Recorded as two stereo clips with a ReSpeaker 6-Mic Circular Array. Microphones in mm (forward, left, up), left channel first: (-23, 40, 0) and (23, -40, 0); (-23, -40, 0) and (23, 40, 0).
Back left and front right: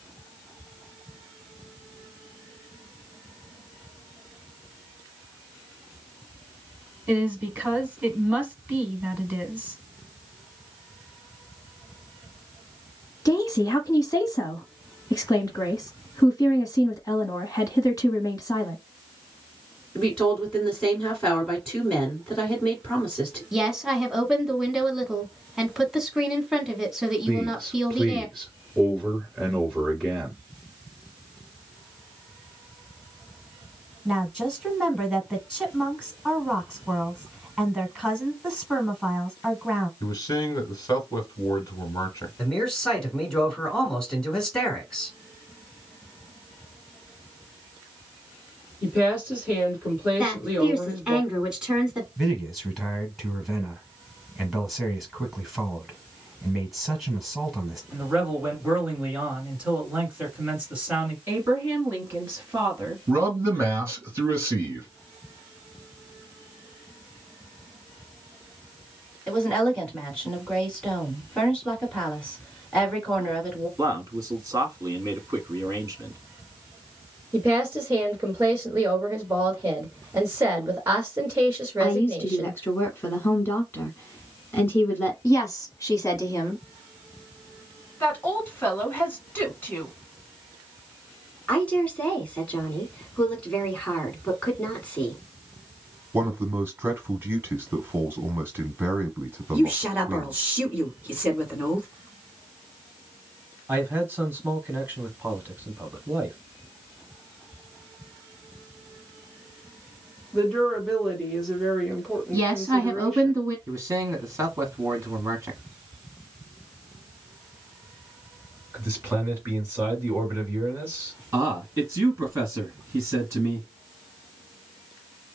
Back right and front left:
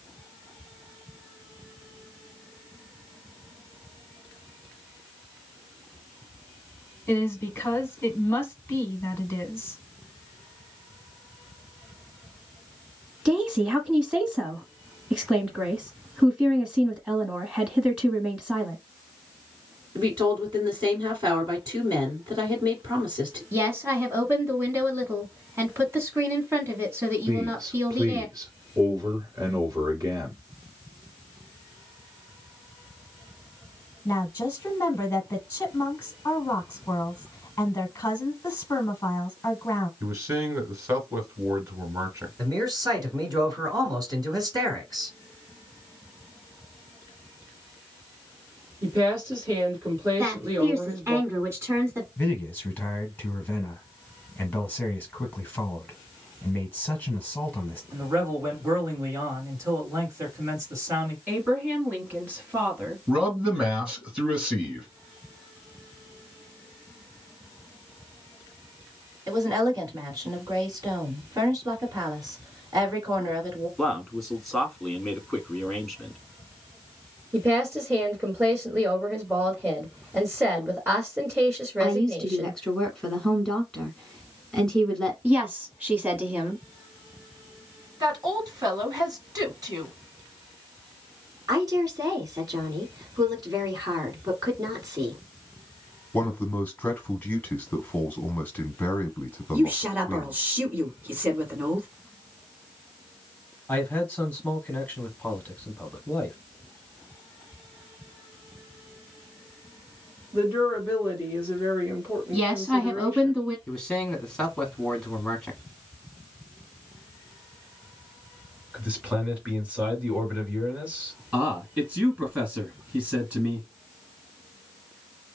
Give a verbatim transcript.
It is because it must be that it is. Daisy, how can you say so? Exclaimed Grace, who, fearing a scene with Eleanor, had hitherto remained silent. To be told within the same half hour by two men that I had made promises to. Yes, I have opened the window a little, and put the screen in front of it so that you please, will not feel please, the air. Over and over again. Now just remember that the chipmunks are rock squirrels, and their cousins, the spermophiles, are ground. He was saying that the southwest wards were marching. The mere sight of me drove her almost into hysterics. He passed his hand complacently over his book. That fierce anger which turns the... Vitigus retired to Ravenna, and Belisarius quickly followed, and made such an assault on this... And the revel went whirlingly on, until at length there commenced the sounding... Abraham Lincoln's father rubbed the mask through a sieve. It was an elegant mansion of grey stone, furnished like a palace. Every corner of it... Blount whistled softly and made a quick rearrangement. He passed his hand complacently over his bald head, and said with ostentatious resignation... I used to do extra work for the home doctor, and he would let... Yes, she said to him. That old fellow has duped you. I dare say, said Johnny, who looked very hard, but could not see. One of the most dreadful duties that falls almost invariably to the... You shut up or I'll shoot you, he said with an oath. I have had some small connection with politics and public life. The durability is a very important Yes, I have opened the window. He was saying that the southwest wards were marching. Could this planet be inside the orbit of Uranus? Ah, it's you, Professor, he said to me.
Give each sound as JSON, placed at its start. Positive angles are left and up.
{"t": 7.1, "sound": "a woman speaking", "azimuth_deg": -105, "distance_m": 1.1}
{"t": 13.2, "sound": "a woman speaking", "azimuth_deg": 120, "distance_m": 1.2}
{"t": 19.9, "sound": "a woman speaking", "azimuth_deg": 35, "distance_m": 1.9}
{"t": 23.5, "sound": "a woman speaking", "azimuth_deg": 20, "distance_m": 1.3}
{"t": 27.3, "sound": "a man speaking", "azimuth_deg": 30, "distance_m": 1.7}
{"t": 34.0, "sound": "a woman speaking", "azimuth_deg": -130, "distance_m": 1.2}
{"t": 40.0, "sound": "a man speaking", "azimuth_deg": 95, "distance_m": 1.4}
{"t": 42.4, "sound": "a man speaking", "azimuth_deg": 40, "distance_m": 2.5}
{"t": 48.8, "sound": "a woman speaking", "azimuth_deg": 20, "distance_m": 1.9}
{"t": 50.2, "sound": "a woman speaking", "azimuth_deg": 20, "distance_m": 1.8}
{"t": 52.2, "sound": "a man speaking", "azimuth_deg": -145, "distance_m": 1.2}
{"t": 57.9, "sound": "a man speaking", "azimuth_deg": 15, "distance_m": 1.7}
{"t": 61.3, "sound": "a woman speaking", "azimuth_deg": -5, "distance_m": 1.8}
{"t": 63.1, "sound": "a man speaking", "azimuth_deg": -15, "distance_m": 1.9}
{"t": 69.3, "sound": "a woman speaking", "azimuth_deg": 50, "distance_m": 2.0}
{"t": 73.8, "sound": "a man speaking", "azimuth_deg": -30, "distance_m": 1.5}
{"t": 77.3, "sound": "a woman speaking", "azimuth_deg": 5, "distance_m": 1.5}
{"t": 81.8, "sound": "a woman speaking", "azimuth_deg": 160, "distance_m": 1.1}
{"t": 85.2, "sound": "a woman speaking", "azimuth_deg": 115, "distance_m": 1.2}
{"t": 88.0, "sound": "a woman speaking", "azimuth_deg": 60, "distance_m": 1.7}
{"t": 91.5, "sound": "a woman speaking", "azimuth_deg": 55, "distance_m": 1.5}
{"t": 96.1, "sound": "a man speaking", "azimuth_deg": -75, "distance_m": 1.1}
{"t": 99.5, "sound": "a woman speaking", "azimuth_deg": 0, "distance_m": 1.5}
{"t": 103.7, "sound": "a man speaking", "azimuth_deg": -75, "distance_m": 1.0}
{"t": 110.3, "sound": "a woman speaking", "azimuth_deg": 40, "distance_m": 1.3}
{"t": 112.3, "sound": "a woman speaking", "azimuth_deg": -15, "distance_m": 2.0}
{"t": 113.7, "sound": "a man speaking", "azimuth_deg": -45, "distance_m": 1.1}
{"t": 118.7, "sound": "a man speaking", "azimuth_deg": -10, "distance_m": 1.8}
{"t": 121.3, "sound": "a man speaking", "azimuth_deg": -10, "distance_m": 1.8}